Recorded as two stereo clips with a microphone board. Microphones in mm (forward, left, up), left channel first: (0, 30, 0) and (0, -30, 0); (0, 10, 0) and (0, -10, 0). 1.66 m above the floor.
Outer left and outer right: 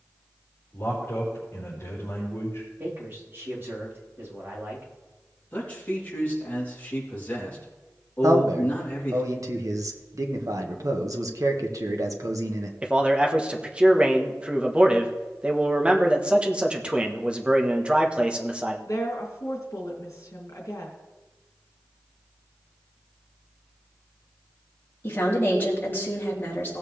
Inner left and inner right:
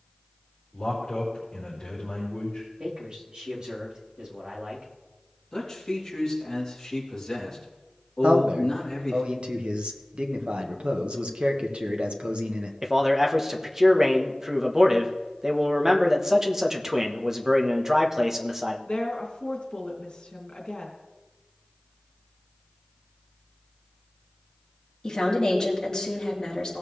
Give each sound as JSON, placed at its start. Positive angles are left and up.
{"t": 0.7, "sound": "a man speaking", "side_deg": 40, "distance_m": 4.5}
{"t": 2.8, "sound": "a man speaking", "side_deg": -40, "distance_m": 4.0}
{"t": 5.5, "sound": "a man speaking", "side_deg": 25, "distance_m": 3.5}
{"t": 8.2, "sound": "a man speaking", "side_deg": -70, "distance_m": 1.4}
{"t": 12.8, "sound": "a man speaking", "side_deg": -20, "distance_m": 1.2}
{"t": 18.9, "sound": "a woman speaking", "side_deg": 65, "distance_m": 3.0}
{"t": 25.0, "sound": "a woman speaking", "side_deg": 35, "distance_m": 3.0}